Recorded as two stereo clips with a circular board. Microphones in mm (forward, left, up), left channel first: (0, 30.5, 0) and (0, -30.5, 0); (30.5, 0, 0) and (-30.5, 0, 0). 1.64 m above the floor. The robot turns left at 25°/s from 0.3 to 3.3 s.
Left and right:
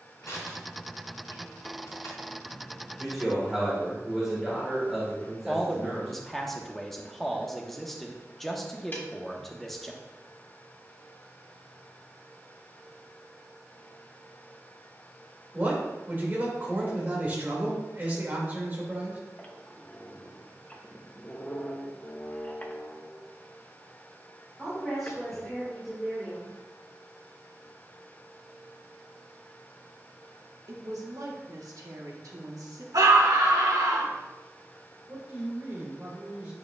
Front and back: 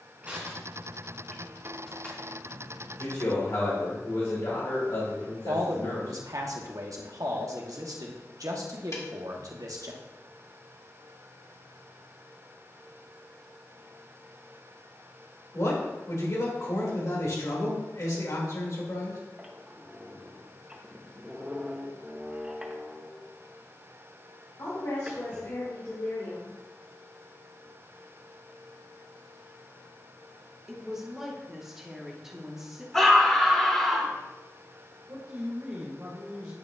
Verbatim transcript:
Jusiel, however, who was a daughter of the All princess of rooms, Nurem. passageways, and halls existed just to give form to this What? Would you give up Corinth without a struggle? asked the officer in surprise. All the rest was apparently delirium. It was likeness, Terry, to when... Ah! What do you mean? What do you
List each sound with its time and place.
0.2 s crushing: 110° left, 3 m; by 2.4 s 60° left, 3 m
3.0 s a man speaking: straight ahead, 1.8 m; by 6.1 s 5° right, 1.8 m
5.5 s a man speaking: 175° left, 1.1 m
8.9 s a snare drum: 35° left, 1.6 m
15.5 s a man speaking: 30° right, 2.5 m
19.4 s a squeak: 125° left, 0.7 m
24.6 s a woman speaking: straight ahead, 2 m
30.7 s a woman speaking: 95° right, 1.3 m
32.9 s a scream: 80° right, 1.9 m
35.1 s a man speaking: 145° right, 1.7 m